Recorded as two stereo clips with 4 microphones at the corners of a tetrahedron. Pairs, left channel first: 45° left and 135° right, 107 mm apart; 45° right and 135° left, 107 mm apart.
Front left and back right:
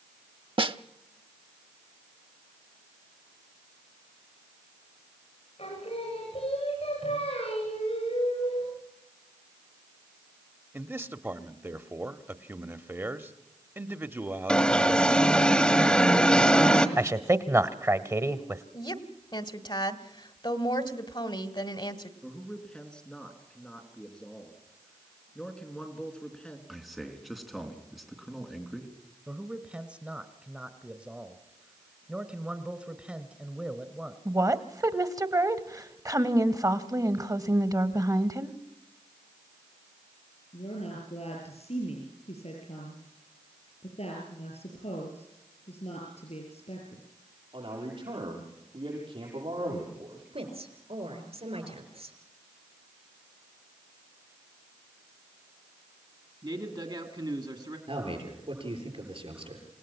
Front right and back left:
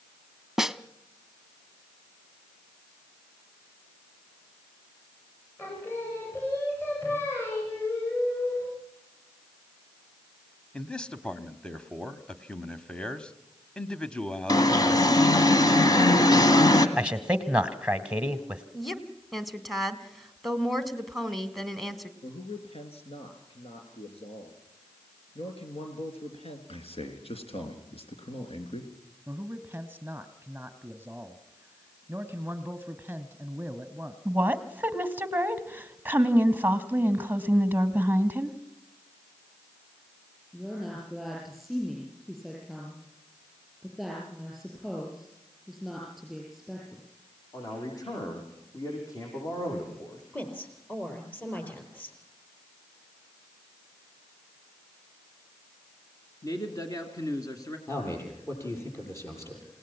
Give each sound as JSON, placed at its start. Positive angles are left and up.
{"t": 0.6, "sound": "a snare drum", "azimuth_deg": -140, "distance_m": 0.5}
{"t": 5.6, "sound": "singing", "azimuth_deg": 25, "distance_m": 9.5}
{"t": 10.7, "sound": "a man speaking", "azimuth_deg": -110, "distance_m": 1.0}
{"t": 14.5, "sound": "an alarm", "azimuth_deg": -35, "distance_m": 1.6}
{"t": 17.0, "sound": "a man speaking", "azimuth_deg": -160, "distance_m": 1.2}
{"t": 18.7, "sound": "a woman speaking", "azimuth_deg": 45, "distance_m": 1.4}
{"t": 22.2, "sound": "a man speaking", "azimuth_deg": -40, "distance_m": 3.0}
{"t": 26.7, "sound": "a man speaking", "azimuth_deg": -45, "distance_m": 3.5}
{"t": 29.3, "sound": "a man speaking", "azimuth_deg": 165, "distance_m": 1.4}
{"t": 34.2, "sound": "a woman speaking", "azimuth_deg": -165, "distance_m": 1.2}
{"t": 40.5, "sound": "a woman speaking", "azimuth_deg": 40, "distance_m": 6.5}
{"t": 47.5, "sound": "a man speaking", "azimuth_deg": -100, "distance_m": 8.0}
{"t": 50.3, "sound": "a woman speaking", "azimuth_deg": -120, "distance_m": 4.5}
{"t": 56.4, "sound": "a man speaking", "azimuth_deg": -100, "distance_m": 2.5}
{"t": 57.9, "sound": "a man speaking", "azimuth_deg": -110, "distance_m": 7.5}